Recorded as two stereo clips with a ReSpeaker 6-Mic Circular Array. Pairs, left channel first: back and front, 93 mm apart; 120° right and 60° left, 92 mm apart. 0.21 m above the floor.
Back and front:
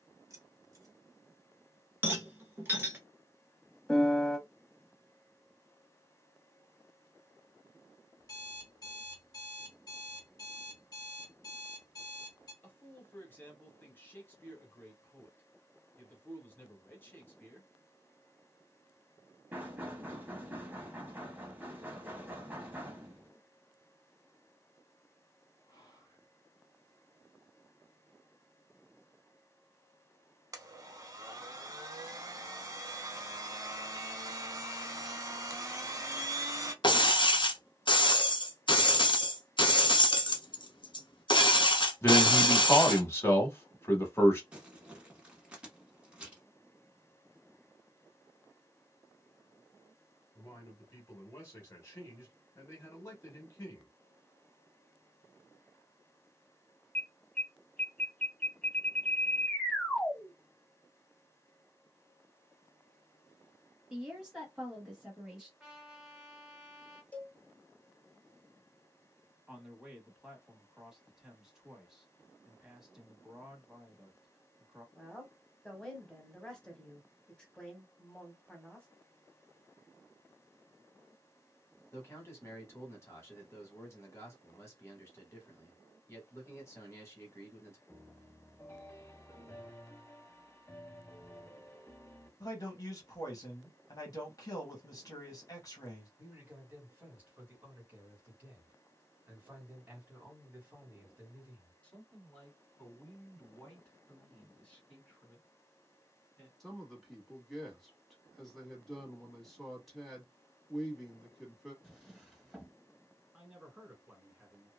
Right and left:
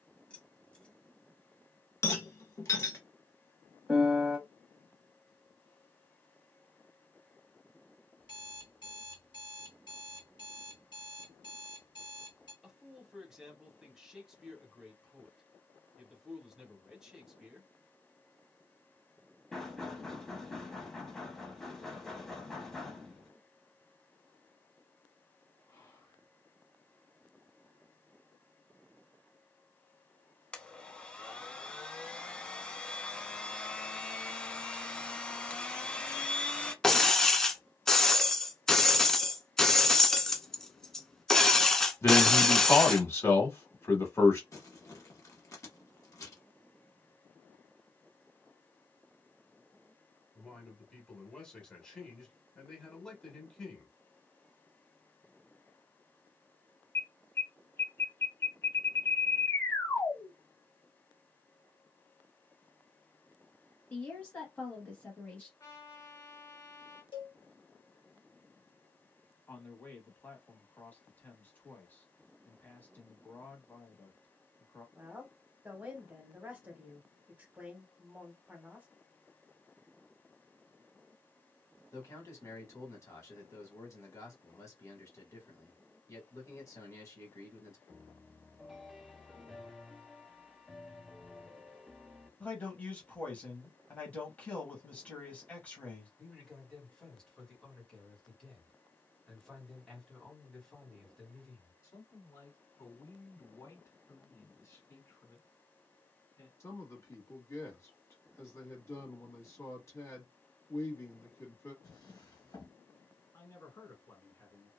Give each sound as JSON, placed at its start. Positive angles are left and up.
{"t": 0.3, "sound": "keys jangling", "azimuth_deg": -45, "distance_m": 1.3}
{"t": 2.0, "sound": "a rattle", "azimuth_deg": -65, "distance_m": 1.0}
{"t": 3.9, "sound": "a piano", "azimuth_deg": 110, "distance_m": 0.5}
{"t": 8.2, "sound": "an alarm clock", "azimuth_deg": -140, "distance_m": 1.3}
{"t": 12.6, "sound": "a man speaking", "azimuth_deg": 140, "distance_m": 1.1}
{"t": 19.5, "sound": "knocking", "azimuth_deg": -40, "distance_m": 0.8}
{"t": 25.7, "sound": "whispering", "azimuth_deg": -160, "distance_m": 1.5}
{"t": 30.5, "sound": "a blender", "azimuth_deg": -45, "distance_m": 0.6}
{"t": 36.8, "sound": "breaking glass", "azimuth_deg": 155, "distance_m": 0.5}
{"t": 42.0, "sound": "a man speaking", "azimuth_deg": -145, "distance_m": 1.1}
{"t": 44.5, "sound": "crumpling", "azimuth_deg": -75, "distance_m": 1.1}
{"t": 50.4, "sound": "a man speaking", "azimuth_deg": 170, "distance_m": 1.0}
{"t": 57.0, "sound": "an alarm", "azimuth_deg": -120, "distance_m": 0.7}
{"t": 63.9, "sound": "a woman speaking", "azimuth_deg": -75, "distance_m": 1.0}
{"t": 65.6, "sound": "a trumpet", "azimuth_deg": -80, "distance_m": 1.8}
{"t": 67.1, "sound": "a cowbell", "azimuth_deg": -105, "distance_m": 1.2}
{"t": 69.5, "sound": "a man speaking", "azimuth_deg": -75, "distance_m": 1.1}
{"t": 75.0, "sound": "a woman speaking", "azimuth_deg": 110, "distance_m": 1.2}
{"t": 81.9, "sound": "a man speaking", "azimuth_deg": -140, "distance_m": 1.4}
{"t": 87.9, "sound": "a piano", "azimuth_deg": 150, "distance_m": 0.6}
{"t": 92.4, "sound": "a man speaking", "azimuth_deg": 180, "distance_m": 1.1}
{"t": 96.2, "sound": "a man speaking", "azimuth_deg": -45, "distance_m": 1.6}
{"t": 101.8, "sound": "a man speaking", "azimuth_deg": -115, "distance_m": 1.9}
{"t": 106.6, "sound": "a man speaking", "azimuth_deg": -90, "distance_m": 1.2}
{"t": 111.8, "sound": "a drawer", "azimuth_deg": -80, "distance_m": 1.6}
{"t": 113.3, "sound": "a man speaking", "azimuth_deg": -70, "distance_m": 1.8}